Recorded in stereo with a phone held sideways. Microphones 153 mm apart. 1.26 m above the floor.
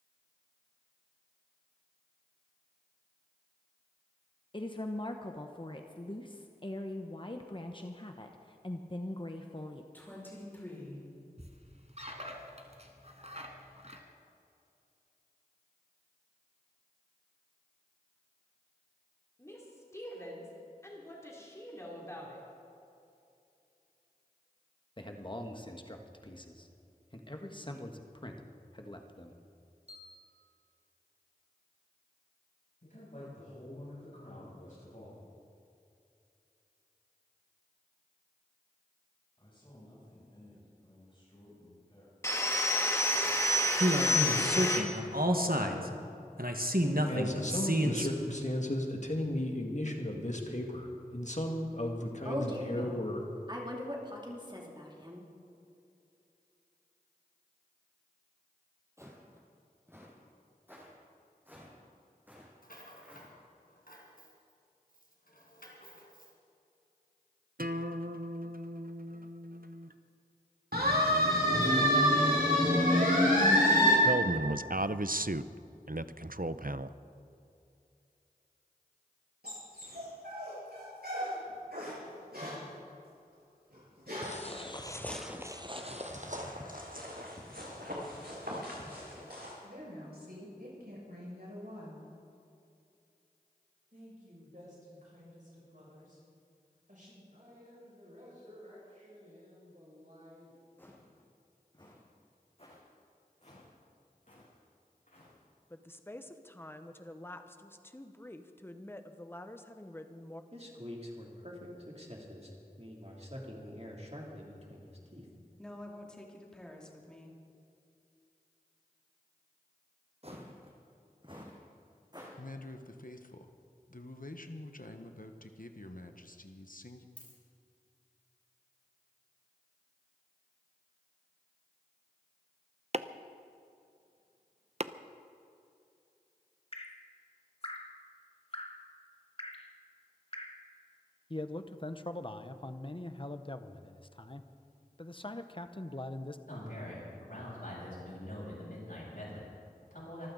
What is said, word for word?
It is remarkable for its loose, airy, wide-branching habit and thin gray foliage. twenty-three. Miss Stevens? And what does she know about it? They had long since dropped to pieces, and every semblance of print had left them. It had wiped the whole one of the crown west of all. I saw nothing in it of an extraordinary character. We are searching on all sides, and I see nothing to see in the circumstances attending the ignition of this paper. In some of the kinds oh, of hair were. I wonder what Hawkins says about him. Out of his suit and at the control panel. There now, see, it can't rain yet a while. Thank you, best and kindest of mothers. I should. I am the resurrection and the life. But the space of time which had elapsed was too brief to admit of the latter's having written more. His squeaks were perfect successes, meanwhile sucking the air sharply between his teeth. No, I won't take you to Paris with me. Commander of the Faithful, the relation which I am about to give your Majesty is singular. He had looked with untroubled eye upon many a hell of devilment in his time, but the sight of Captain Blood in this... Some Perry, roused by this new note in the midnight bedlam, tumbled out.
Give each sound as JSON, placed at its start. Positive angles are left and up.
{"t": 4.5, "sound": "a woman speaking", "side_deg": 35, "distance_m": 0.8}
{"t": 9.9, "sound": "a woman speaking", "side_deg": 15, "distance_m": 5.5}
{"t": 11.4, "sound": "a squeak", "side_deg": -45, "distance_m": 1.6}
{"t": 19.4, "sound": "a woman speaking", "side_deg": 20, "distance_m": 3.0}
{"t": 25.0, "sound": "a man speaking", "side_deg": 30, "distance_m": 1.3}
{"t": 29.9, "sound": "a bell", "side_deg": -45, "distance_m": 3.0}
{"t": 32.8, "sound": "a man speaking", "side_deg": 60, "distance_m": 7.0}
{"t": 39.4, "sound": "a man speaking", "side_deg": 35, "distance_m": 7.5}
{"t": 42.2, "sound": "sawing", "side_deg": 20, "distance_m": 1.6}
{"t": 43.8, "sound": "a man speaking", "side_deg": -70, "distance_m": 1.5}
{"t": 47.1, "sound": "a man speaking", "side_deg": 50, "distance_m": 2.0}
{"t": 52.2, "sound": "a woman speaking", "side_deg": -30, "distance_m": 2.5}
{"t": 59.0, "sound": "footsteps", "side_deg": -20, "distance_m": 2.5}
{"t": 62.6, "sound": "a rattle", "side_deg": 70, "distance_m": 3.0}
{"t": 67.6, "sound": "a guitar", "side_deg": -70, "distance_m": 0.7}
{"t": 70.7, "sound": "a siren", "side_deg": -80, "distance_m": 2.5}
{"t": 74.0, "sound": "a man speaking", "side_deg": -65, "distance_m": 0.5}
{"t": 79.4, "sound": "a dog barking", "side_deg": -85, "distance_m": 7.5}
{"t": 84.2, "sound": "footsteps", "side_deg": 50, "distance_m": 2.0}
{"t": 89.6, "sound": "a woman speaking", "side_deg": -90, "distance_m": 6.5}
{"t": 93.9, "sound": "a woman speaking", "side_deg": -60, "distance_m": 7.0}
{"t": 97.3, "sound": "a man speaking", "side_deg": -60, "distance_m": 5.0}
{"t": 100.8, "sound": "footsteps", "side_deg": 10, "distance_m": 3.5}
{"t": 105.7, "sound": "a woman speaking", "side_deg": 15, "distance_m": 1.0}
{"t": 110.5, "sound": "a man speaking", "side_deg": -45, "distance_m": 3.0}
{"t": 115.6, "sound": "a woman speaking", "side_deg": 5, "distance_m": 2.0}
{"t": 120.2, "sound": "footsteps", "side_deg": -40, "distance_m": 2.5}
{"t": 122.4, "sound": "a man speaking", "side_deg": 65, "distance_m": 1.1}
{"t": 127.2, "sound": "a dropped coin", "side_deg": 10, "distance_m": 3.5}
{"t": 132.9, "sound": "chopping", "side_deg": -45, "distance_m": 0.5}
{"t": 136.7, "sound": "dripping", "side_deg": 40, "distance_m": 1.3}
{"t": 141.3, "sound": "a man speaking", "side_deg": 35, "distance_m": 0.8}
{"t": 146.5, "sound": "a man speaking", "side_deg": 65, "distance_m": 7.5}